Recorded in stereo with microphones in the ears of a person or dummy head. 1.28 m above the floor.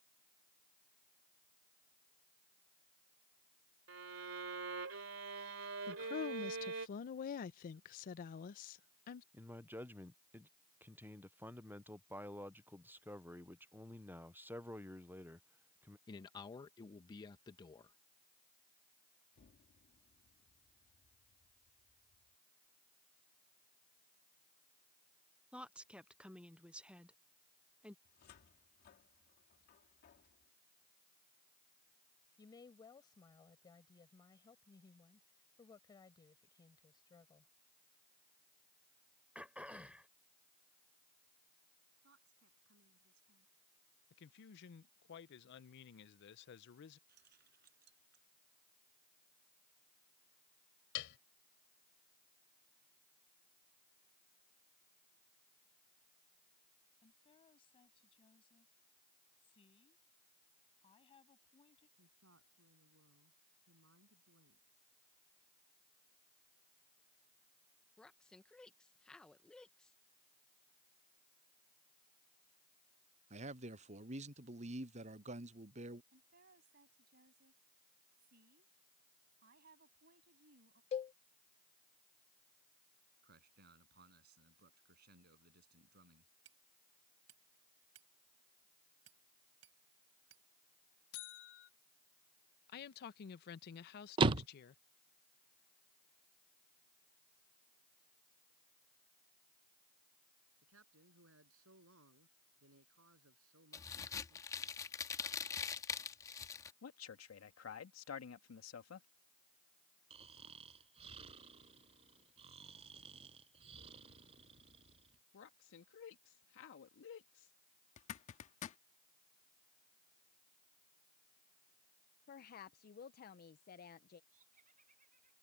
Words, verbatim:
The crow must have flown away, I think, said Alice. I'm In my judgment, it contained a fundamental biological discovery which only now, several years later, com- In an hour, it will be at the door. Thoughts kept coming into his head, and You may well smile at the idea of my helping anyone, for what could I do if it came to a struggle? Thoughts kept coming into his head. A confusion quite as unmeaning as this has arisen. And Pharaoh said to Joseph, "See, I have appointed..." Her thoughts were in a whirl, her mind a blank. Rocks and creeks, how it leaks. I have, therefore, reason to believe that our guns will bear... And Pharaoh said to Joseph, "See, I have appointed you..." Crashed down upon us an abrupt crescendo of the distant drumming. I am talking of renting a house next year. The captain, who had so long been a cause of so much... What church rate? I cried, starting up from the sofa. Rocks and creeks, how it leaks. Perhaps you will tell me, said Aunt Jane.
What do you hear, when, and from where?
3.9 s a violin: 80° right
5.9 s a woman speaking: 50° left (ahead or behind)
9.3 s a man speaking: 10° right (ahead or behind)
16.1 s a man speaking: 25° left (ahead or behind)
19.4 s an explosion: 55° left (ahead or behind)
25.5 s a woman speaking: 5° right (ahead or behind)
28.1 s a cupboard door: 50° left (ahead or behind)
32.4 s a woman speaking: 20° left (ahead or behind)
39.4 s throat clearing: 5° right (ahead or behind)
42.0 s a woman speaking: 60° right (ahead or behind)
44.1 s a man speaking: 65° left (ahead or behind)
47.1 s keys jangling: 55° right (ahead or behind)
51.0 s a piano: 70° left (ahead or behind)
57.0 s a woman speaking: 30° left (ahead or behind)
62.0 s a woman speaking: 75° right (ahead or behind)
68.0 s a woman speaking: 5° left (ahead or behind)
73.3 s a man speaking: 35° right (ahead or behind)
76.1 s a woman speaking: 55° right (ahead or behind)
80.9 s a cowbell: 35° left (ahead or behind)
83.2 s a man speaking: 55° right (ahead or behind)
86.5 s hammering: 75° right (ahead or behind)
91.1 s a buzzer: 80° left
92.7 s a woman speaking: 60° left (ahead or behind)
94.2 s a door slam: 30° right (ahead or behind)
100.6 s a man speaking: 85° right
103.7 s a crack: 20° left (ahead or behind)
106.8 s a man speaking: 80° left
110.1 s snoring: 35° right (ahead or behind)
115.3 s a woman speaking: 75° left (ahead or behind)
118.0 s a zipper: 40° left (ahead or behind)
122.3 s a woman speaking: 45° left (ahead or behind)
124.3 s laughter: 45° right (ahead or behind)